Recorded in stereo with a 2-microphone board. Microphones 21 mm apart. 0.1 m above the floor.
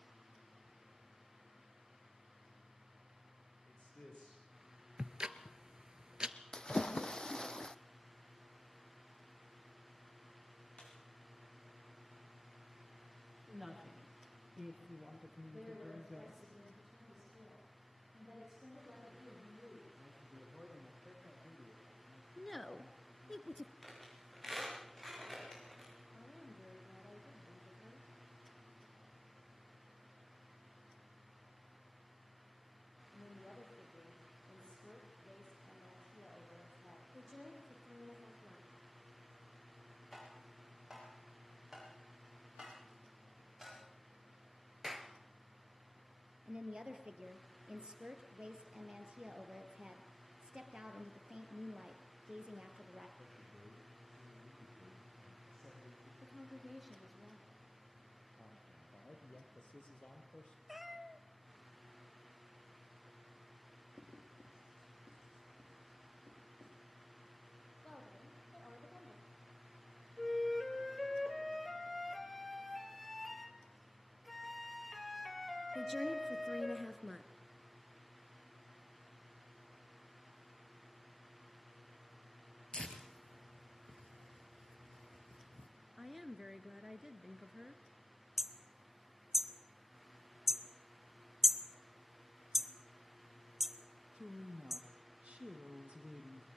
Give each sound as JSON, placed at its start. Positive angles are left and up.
{"t": 3.7, "sound": "a man speaking", "side_deg": 80, "distance_m": 7.5}
{"t": 5.0, "sound": "ticking", "side_deg": -45, "distance_m": 1.0}
{"t": 6.5, "sound": "a splash", "side_deg": 40, "distance_m": 0.7}
{"t": 10.8, "sound": "a squeak", "side_deg": 55, "distance_m": 8.0}
{"t": 13.5, "sound": "a woman speaking", "side_deg": -10, "distance_m": 8.0}
{"t": 15.5, "sound": "a woman speaking", "side_deg": -10, "distance_m": 9.5}
{"t": 19.9, "sound": "a man speaking", "side_deg": -5, "distance_m": 7.5}
{"t": 22.4, "sound": "a woman speaking", "side_deg": 15, "distance_m": 1.1}
{"t": 23.8, "sound": "a squeak", "side_deg": 5, "distance_m": 10.0}
{"t": 26.1, "sound": "a woman speaking", "side_deg": 15, "distance_m": 4.5}
{"t": 33.1, "sound": "a woman speaking", "side_deg": 45, "distance_m": 7.5}
{"t": 37.1, "sound": "a woman speaking", "side_deg": -20, "distance_m": 6.0}
{"t": 40.1, "sound": "tapping", "side_deg": -20, "distance_m": 10.0}
{"t": 44.8, "sound": "a clap", "side_deg": -20, "distance_m": 1.7}
{"t": 46.5, "sound": "a woman speaking", "side_deg": -50, "distance_m": 2.5}
{"t": 53.2, "sound": "a man speaking", "side_deg": 25, "distance_m": 5.5}
{"t": 56.2, "sound": "a woman speaking", "side_deg": -5, "distance_m": 3.5}
{"t": 58.4, "sound": "a man speaking", "side_deg": 50, "distance_m": 2.5}
{"t": 60.7, "sound": "a cat meowing", "side_deg": -15, "distance_m": 0.9}
{"t": 64.0, "sound": "writing", "side_deg": -45, "distance_m": 6.0}
{"t": 67.8, "sound": "a woman speaking", "side_deg": 30, "distance_m": 4.5}
{"t": 70.2, "sound": "a flute", "side_deg": 5, "distance_m": 2.0}
{"t": 75.8, "sound": "a woman speaking", "side_deg": -10, "distance_m": 1.7}
{"t": 82.7, "sound": "tearing paper", "side_deg": 45, "distance_m": 2.5}
{"t": 86.0, "sound": "a woman speaking", "side_deg": -30, "distance_m": 1.2}
{"t": 88.4, "sound": "hammering", "side_deg": -10, "distance_m": 0.7}
{"t": 94.2, "sound": "a woman speaking", "side_deg": -60, "distance_m": 3.0}